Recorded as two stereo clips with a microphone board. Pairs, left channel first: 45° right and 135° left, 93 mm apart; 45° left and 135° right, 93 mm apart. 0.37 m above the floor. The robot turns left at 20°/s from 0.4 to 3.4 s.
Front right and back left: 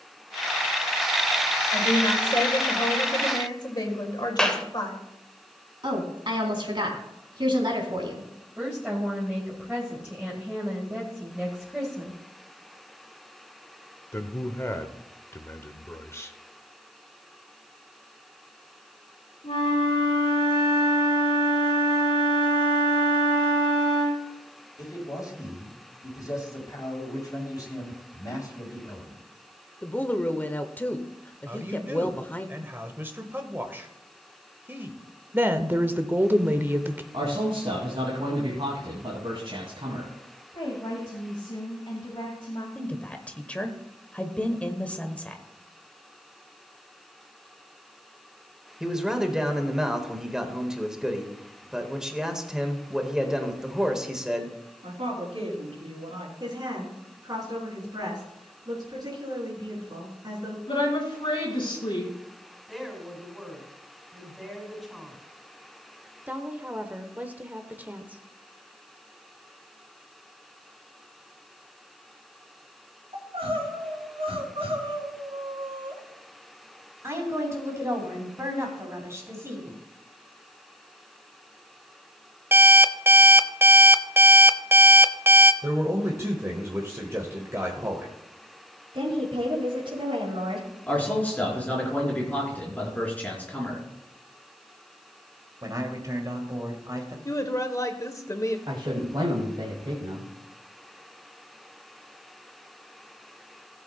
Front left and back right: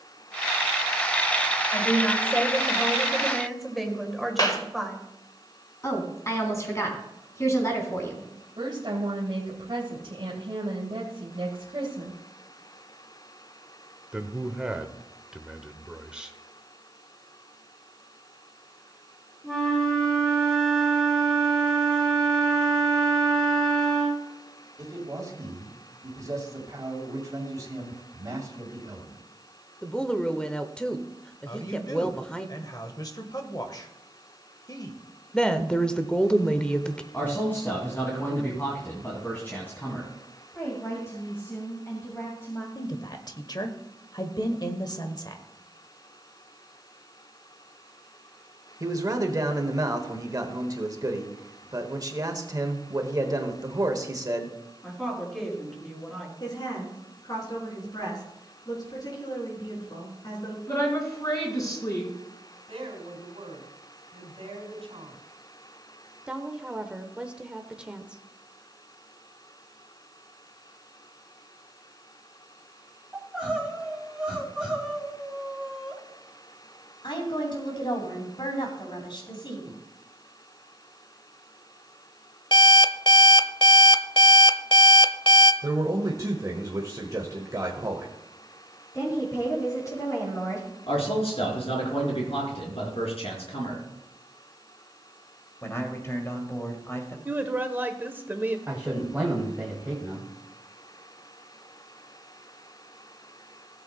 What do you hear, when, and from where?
1.7 s a woman speaking: 15° right, 1.8 m; by 5.0 s 45° right, 1.8 m
4.4 s a clap: 35° left, 1.3 m
5.8 s a woman speaking: 100° left, 3 m
8.6 s a woman speaking: 150° right, 2.5 m
14.1 s a man speaking: 65° right, 0.9 m
19.4 s a flute: 40° right, 3 m
24.8 s a man speaking: 90° right, 2.5 m
29.8 s a woman speaking: 15° right, 0.8 m
31.5 s a man speaking: 75° left, 1.4 m
35.3 s a woman speaking: 110° left, 0.8 m
37.1 s a man speaking: 115° left, 2.5 m
40.5 s a woman speaking: 15° right, 2.0 m
42.8 s a woman speaking: 25° left, 1.1 m
48.8 s a man speaking: 145° right, 1.4 m
54.8 s a woman speaking: 130° left, 5.5 m
56.4 s a woman speaking: 90° left, 4.5 m
60.7 s a woman speaking: 10° right, 4 m
62.7 s a woman speaking: 140° right, 4 m
66.3 s a woman speaking: 165° left, 0.9 m
73.1 s crying: 140° left, 4.5 m
77.0 s a woman speaking: 75° left, 3 m
82.5 s an alarm clock: 70° left, 0.5 m
85.6 s a man speaking: 175° right, 1.4 m
88.9 s a woman speaking: 100° left, 4 m
90.9 s a man speaking: 30° left, 4.5 m
95.6 s a man speaking: 95° left, 2 m
97.2 s a man speaking: 75° right, 1.1 m
98.7 s a man speaking: 155° left, 2.0 m